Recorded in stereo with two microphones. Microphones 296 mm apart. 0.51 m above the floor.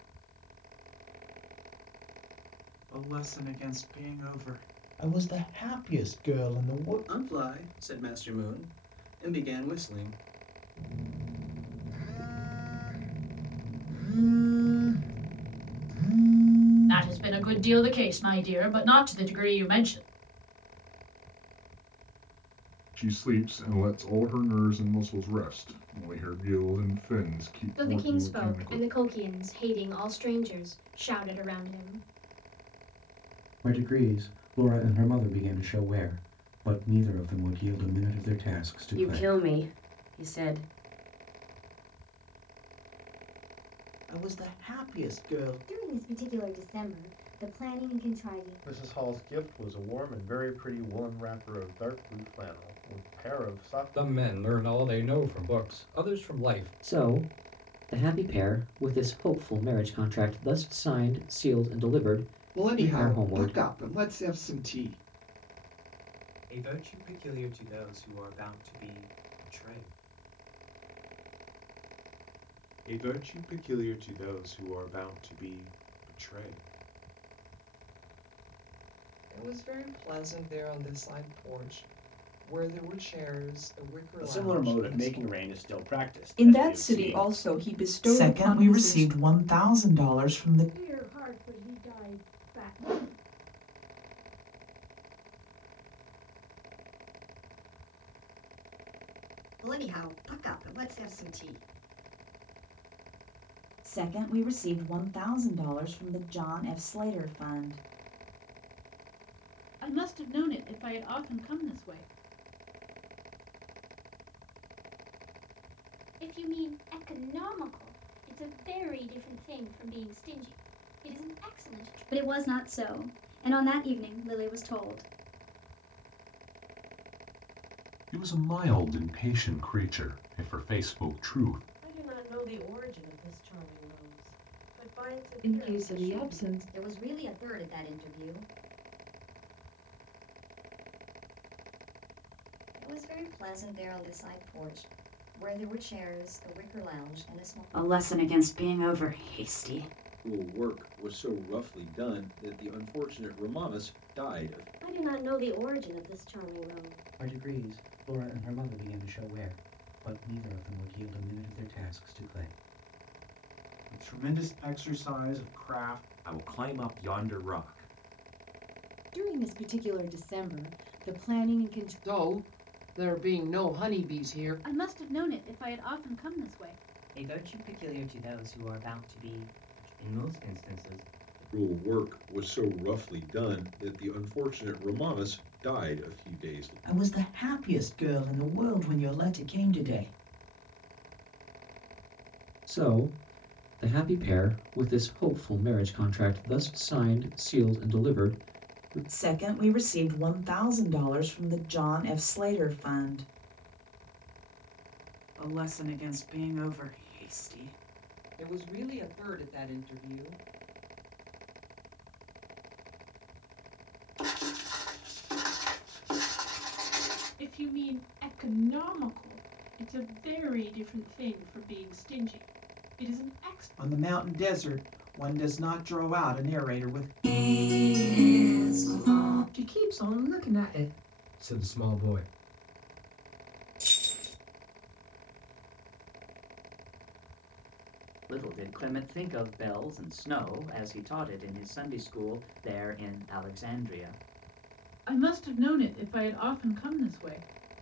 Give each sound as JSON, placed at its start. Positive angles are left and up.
{"t": 2.9, "sound": "a woman speaking", "side_deg": -50, "distance_m": 1.8}
{"t": 5.0, "sound": "a man speaking", "side_deg": 25, "distance_m": 0.7}
{"t": 7.1, "sound": "a man speaking", "side_deg": -60, "distance_m": 2.0}
{"t": 10.8, "sound": "a phone buzzing", "side_deg": -15, "distance_m": 0.9}
{"t": 16.9, "sound": "a woman speaking", "side_deg": -60, "distance_m": 2.5}
{"t": 23.0, "sound": "a man speaking", "side_deg": 5, "distance_m": 1.0}
{"t": 27.8, "sound": "a woman speaking", "side_deg": -60, "distance_m": 2.0}
{"t": 33.6, "sound": "a man speaking", "side_deg": -15, "distance_m": 1.1}
{"t": 39.0, "sound": "a woman speaking", "side_deg": 10, "distance_m": 1.0}
{"t": 44.1, "sound": "a man speaking", "side_deg": -50, "distance_m": 1.5}
{"t": 45.7, "sound": "a woman speaking", "side_deg": -10, "distance_m": 1.1}
{"t": 48.6, "sound": "a man speaking", "side_deg": 10, "distance_m": 0.9}
{"t": 54.0, "sound": "a man speaking", "side_deg": -45, "distance_m": 1.7}
{"t": 56.8, "sound": "a man speaking", "side_deg": -20, "distance_m": 0.8}
{"t": 62.5, "sound": "a woman speaking", "side_deg": -40, "distance_m": 1.5}
{"t": 66.5, "sound": "a man speaking", "side_deg": -55, "distance_m": 2.0}
{"t": 72.9, "sound": "a man speaking", "side_deg": 20, "distance_m": 1.0}
{"t": 79.3, "sound": "a woman speaking", "side_deg": -30, "distance_m": 1.5}
{"t": 84.2, "sound": "a man speaking", "side_deg": 25, "distance_m": 0.7}
{"t": 86.4, "sound": "a woman speaking", "side_deg": 0, "distance_m": 1.1}
{"t": 88.0, "sound": "a woman speaking", "side_deg": -65, "distance_m": 2.5}
{"t": 90.7, "sound": "a woman speaking", "side_deg": -60, "distance_m": 1.8}
{"t": 92.8, "sound": "a whoosh", "side_deg": -15, "distance_m": 1.3}
{"t": 99.6, "sound": "a woman speaking", "side_deg": -55, "distance_m": 2.5}
{"t": 103.8, "sound": "a woman speaking", "side_deg": -20, "distance_m": 1.3}
{"t": 109.8, "sound": "a woman speaking", "side_deg": 20, "distance_m": 0.9}
{"t": 116.2, "sound": "a woman speaking", "side_deg": -5, "distance_m": 1.7}
{"t": 122.1, "sound": "a woman speaking", "side_deg": 20, "distance_m": 1.0}
{"t": 128.1, "sound": "a man speaking", "side_deg": 15, "distance_m": 1.0}
{"t": 131.8, "sound": "a woman speaking", "side_deg": -50, "distance_m": 2.0}
{"t": 135.4, "sound": "a woman speaking", "side_deg": -55, "distance_m": 1.9}
{"t": 136.7, "sound": "a woman speaking", "side_deg": -40, "distance_m": 1.2}
{"t": 142.8, "sound": "a woman speaking", "side_deg": -30, "distance_m": 1.7}
{"t": 147.7, "sound": "a woman speaking", "side_deg": -30, "distance_m": 1.7}
{"t": 150.2, "sound": "a man speaking", "side_deg": -15, "distance_m": 0.9}
{"t": 154.8, "sound": "a woman speaking", "side_deg": -60, "distance_m": 2.0}
{"t": 157.2, "sound": "a man speaking", "side_deg": -15, "distance_m": 1.6}
{"t": 163.9, "sound": "a man speaking", "side_deg": -65, "distance_m": 2.0}
{"t": 166.2, "sound": "a man speaking", "side_deg": 5, "distance_m": 1.0}
{"t": 169.1, "sound": "a woman speaking", "side_deg": -20, "distance_m": 0.7}
{"t": 172.1, "sound": "a woman speaking", "side_deg": -35, "distance_m": 1.1}
{"t": 174.6, "sound": "a woman speaking", "side_deg": -10, "distance_m": 0.8}
{"t": 177.2, "sound": "a man speaking", "side_deg": -25, "distance_m": 1.0}
{"t": 180.0, "sound": "a man speaking", "side_deg": -50, "distance_m": 1.8}
{"t": 181.5, "sound": "a man speaking", "side_deg": -40, "distance_m": 0.9}
{"t": 186.8, "sound": "a man speaking", "side_deg": -60, "distance_m": 2.5}
{"t": 192.7, "sound": "a man speaking", "side_deg": -55, "distance_m": 2.0}
{"t": 199.1, "sound": "a woman speaking", "side_deg": -55, "distance_m": 2.5}
{"t": 205.4, "sound": "a woman speaking", "side_deg": -55, "distance_m": 1.2}
{"t": 208.4, "sound": "a woman speaking", "side_deg": -60, "distance_m": 2.0}
{"t": 214.2, "sound": "writing", "side_deg": -15, "distance_m": 1.7}
{"t": 217.4, "sound": "a woman speaking", "side_deg": -65, "distance_m": 2.5}
{"t": 223.8, "sound": "a man speaking", "side_deg": 10, "distance_m": 1.2}
{"t": 227.2, "sound": "a guitar", "side_deg": -75, "distance_m": 1.8}
{"t": 229.5, "sound": "a man speaking", "side_deg": -60, "distance_m": 2.5}
{"t": 233.8, "sound": "keys jangling", "side_deg": -30, "distance_m": 0.7}
{"t": 238.3, "sound": "a man speaking", "side_deg": -45, "distance_m": 1.1}
{"t": 245.1, "sound": "a woman speaking", "side_deg": -50, "distance_m": 2.5}